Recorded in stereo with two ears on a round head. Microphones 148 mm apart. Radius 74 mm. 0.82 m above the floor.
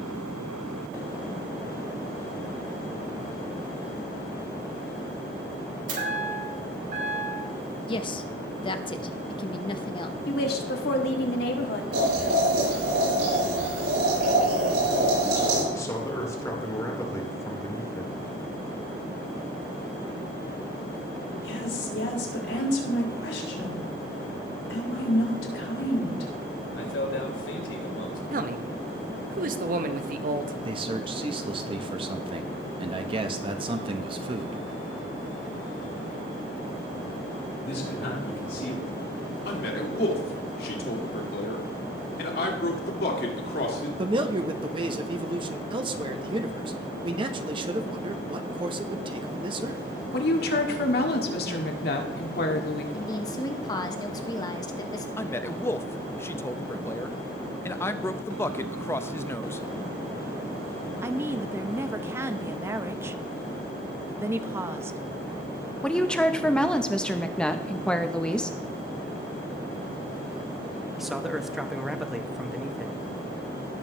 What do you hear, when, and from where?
5.9 s a chime: 55° right (ahead or behind), 3.5 m
7.9 s a woman speaking: 30° left (ahead or behind), 0.7 m
10.3 s a woman speaking: 65° left (ahead or behind), 1.7 m
11.9 s boiling: 70° right (ahead or behind), 7.5 m
15.7 s a man speaking: 20° left (ahead or behind), 2.5 m
21.4 s a woman speaking: 75° left (ahead or behind), 3.5 m
26.8 s a man speaking: 80° left, 3 m
28.3 s a man speaking: 50° right (ahead or behind), 0.8 m
30.6 s a man speaking: 30° right (ahead or behind), 0.7 m
37.6 s a man speaking: 45° left (ahead or behind), 4.5 m
39.5 s a man speaking: 65° left (ahead or behind), 2.5 m
44.0 s a man speaking: 30° right (ahead or behind), 0.9 m
50.1 s a woman speaking: 65° left (ahead or behind), 1.7 m
52.9 s a woman speaking: 25° left (ahead or behind), 1.1 m
55.2 s a man speaking: 15° left (ahead or behind), 0.5 m
61.0 s a woman speaking: 15° right (ahead or behind), 0.5 m
65.8 s a woman speaking: 5° left (ahead or behind), 0.7 m
71.0 s a man speaking: centre (ahead or behind), 0.7 m